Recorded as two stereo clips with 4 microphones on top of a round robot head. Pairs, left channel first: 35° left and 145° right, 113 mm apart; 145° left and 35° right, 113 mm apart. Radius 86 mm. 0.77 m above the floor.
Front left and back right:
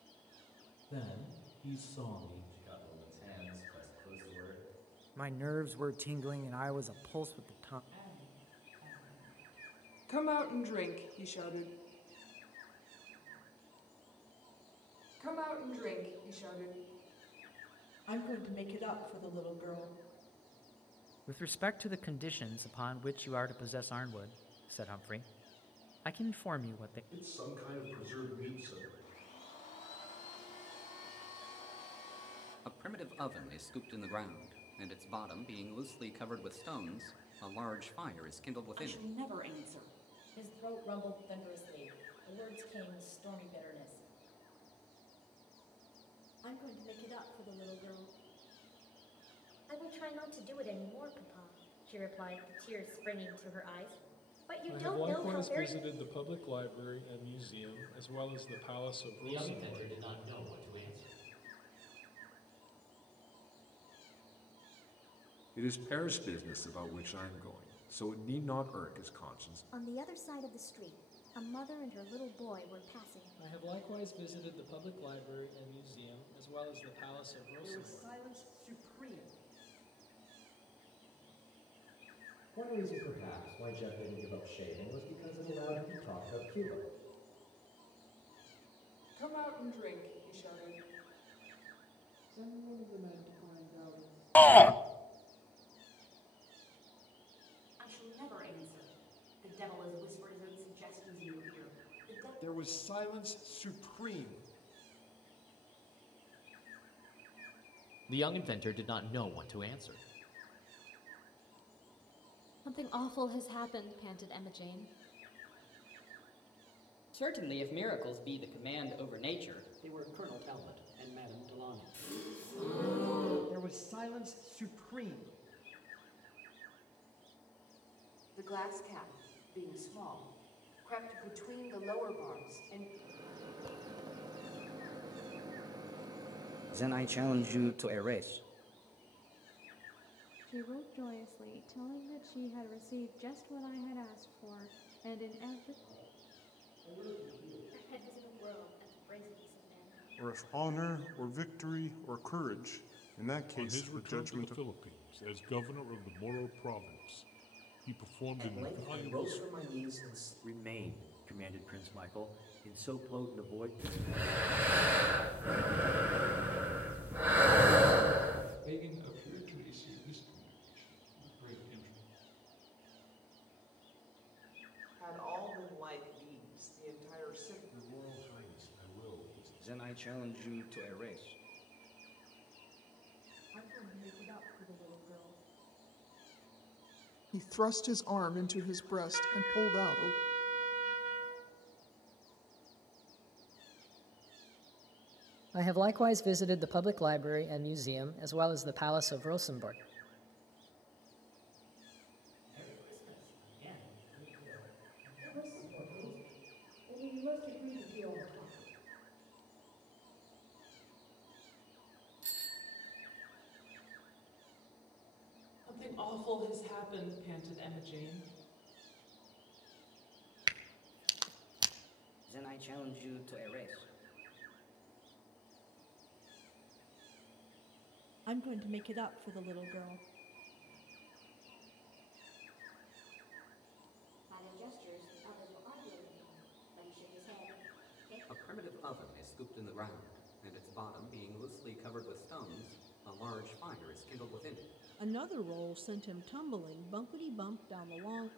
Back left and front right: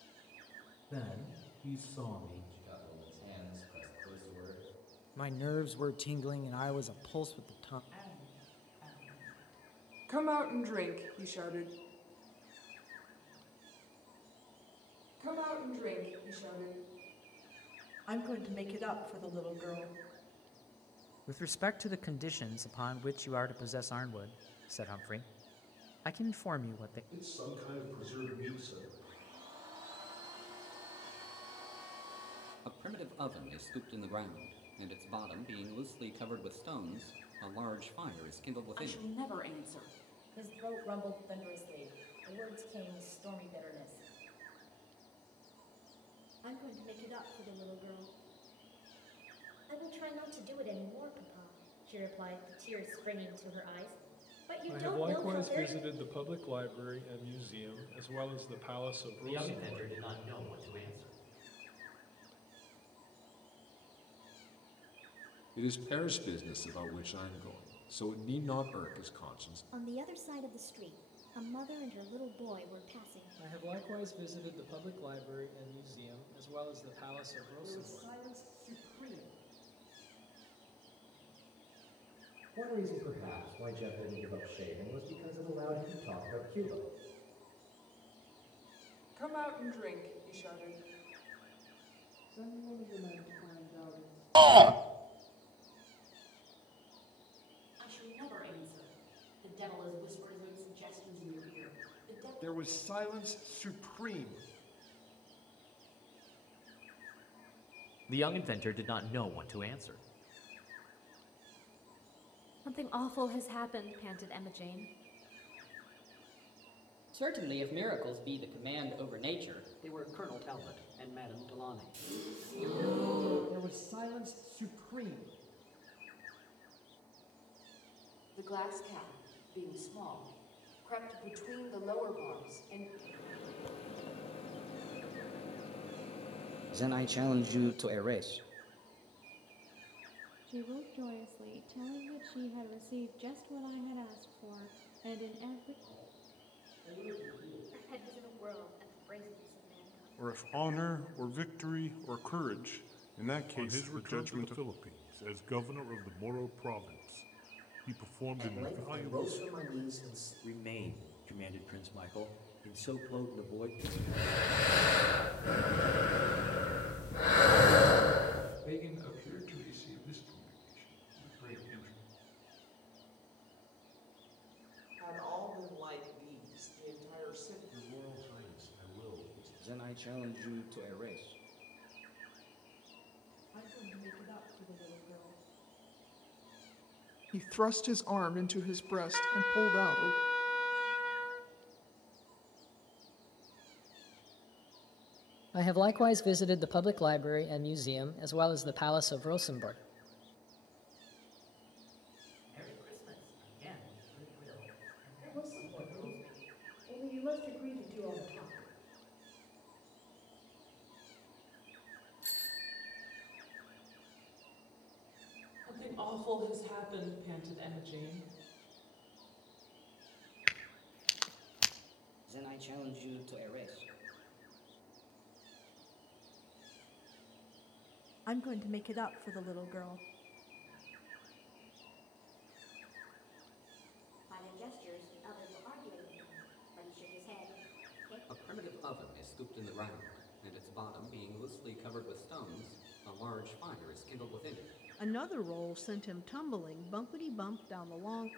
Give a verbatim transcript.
Then he saw me. Got one of his hands pressed closer. My nerves were tingling and I was a pulse with the tongue. Come out and drink, he shouted. Come out and drink, he shouted. I'm going to make it up for the little girl. With respect to the conditions upon which you are to possess Arnwood, said Humphrey, I can inform you what they... It's some kind of preserved meat, sir. A primitive oven is scooped in the ground, and its bottom being loosely covered with stones, a large fire is kindled within. I shall never answer. His throat rumbled thunderously. The words came with stormy bitterness. I'm going to make it up for the little girl. I will try not to do it anymore, Papa, she replied, the tears springing to her eyes. But you I don't have likewise know visited the public library and museum, as well as the Palace of Rosenborg. The young inventor did not know what to answer. It is Paris business about which I am going, so it need not irk his conscience. On the other side of the street, a mother and her little boy were passing. I have likewise visited the public library and museum, as well as the Palace of Rosenborg. There is silence supreme. One reason, perhaps, why Jeff didn't give up shaving was because it allowed him to talk about Cuba. Come out and drink, he shouted. Send one of your men to find out. Ah! Never answer. The devil is whispering great suggestions in your ear. The devil... There was silence supreme. The young inventor did not know what to answer. Something awful has happened, panted Emma Jane. Certainly, if miracles be the command over nature. They were Colonel Talbot and Madame Delano. There was silence supreme. The glass cap, being small, crept between the lower bars and... Then I challenge you to a race. She wrote joyously, telling that she had received just what I had asked for, and in every... The head was in a whirl at the brazenness of man. Or if honor, or victory, or courage, in that case, the judgment of the Philippines as governor of the Moro province, he performed in... At length I rose from my knees and remain, commanded Prince Michael, in so clothed a voice. Hagen appeared to receive this communication with great interest. Had all been like these, the entire city... Your Royal Highness, I will. Then I challenge you to a race. I'm going to make it up to the little girl. He thrust his arm into his breast and pulled out a... I have likewise visited the public library and museum, as well as the Palace of Rosenborg. Merry Christmas again. It was supportive, only you must agree to deal with it. Something awful has happened, panted Emma Jane. Then I challenge you to a race. I'm going to make it up for the little girl. By their gestures, others will argue with him, but he shook his head. A primitive oven is scooped in the ground, and its bottom being loosely covered with stones, a large fire is kindled within it. Another roll sent him tumbling bumpity-bump down the long...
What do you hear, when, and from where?
0.9 s a man speaking: 70° left, 3.5 m
2.5 s a man speaking: 75° right, 8 m
5.2 s a man speaking: 150° left, 0.5 m
7.9 s a woman speaking: 125° right, 6.5 m
10.1 s a woman speaking: 30° left, 1.7 m
15.2 s a woman speaking: 60° right, 6 m
18.1 s a woman speaking: 55° left, 4 m
21.3 s a man speaking: 100° left, 0.6 m
27.1 s a man speaking: 70° right, 7.5 m
29.0 s a blender: 15° left, 4 m
32.6 s a man speaking: 55° right, 1.2 m
38.8 s a woman speaking: 165° right, 1.9 m
40.4 s a woman speaking: 30° left, 3.5 m
46.4 s a woman speaking: 10° right, 3.5 m
49.7 s a woman speaking: 40° right, 3 m
54.7 s a man speaking: 35° left, 1.4 m
59.2 s a man speaking: 105° right, 6.5 m
65.6 s a man speaking: 105° left, 1.4 m
69.7 s a woman speaking: 25° right, 1.3 m
73.4 s a man speaking: 15° left, 1.7 m
77.6 s a man speaking: 65° right, 2 m
82.6 s a man speaking: 5° right, 3.5 m
89.2 s a woman speaking: 55° left, 4.5 m
92.3 s a woman speaking: 155° right, 2.5 m
94.3 s a shout: 30° right, 0.8 m
97.8 s a woman speaking: 75° right, 7 m
102.4 s a man speaking: 70° left, 1.5 m
108.1 s a man speaking: 80° left, 0.8 m
112.7 s a woman speaking: 80° left, 1.2 m
117.1 s a man speaking: 5° left, 1.7 m
119.8 s a man speaking: 135° right, 2.5 m
121.9 s a gasp: 35° right, 6 m
123.5 s a man speaking: 65° right, 1.7 m
128.4 s a woman speaking: 95° left, 5.5 m
133.0 s a microwave: 165° left, 1.0 m
136.7 s a man speaking: 80° right, 0.8 m
140.5 s a woman speaking: 20° right, 1.2 m
145.8 s a man speaking: 75° right, 9.5 m
147.7 s a woman speaking: 45° left, 4.5 m
150.2 s a man speaking: 80° left, 1.0 m
153.6 s a man speaking: 25° left, 0.7 m
158.4 s a man speaking: 90° right, 4 m
160.4 s a man speaking: 140° left, 1.5 m
163.8 s breathing: 145° left, 3.5 m
168.7 s a man speaking: 150° right, 5 m
175.0 s a woman speaking: 65° right, 3.5 m
177.7 s a man speaking: straight ahead, 4.5 m
179.6 s a man speaking: 40° right, 1.2 m
183.5 s a woman speaking: 165° left, 2.5 m
187.3 s a woman speaking: 70° left, 0.7 m
189.1 s a trumpet: 120° right, 1.5 m
195.5 s a man speaking: 175° left, 0.5 m
202.5 s a man speaking: 110° right, 6 m
205.3 s a woman speaking: 125° right, 4.5 m
212.2 s a bicycle bell: 145° right, 4 m
215.7 s a woman speaking: 5° left, 5.5 m
220.5 s a crack: 140° right, 0.7 m
222.3 s a man speaking: 35° right, 1.8 m
228.3 s a woman speaking: 150° right, 0.8 m
234.3 s a woman speaking: 145° right, 3 m
238.3 s a man speaking: 100° left, 2.5 m
245.0 s a woman speaking: 135° right, 0.6 m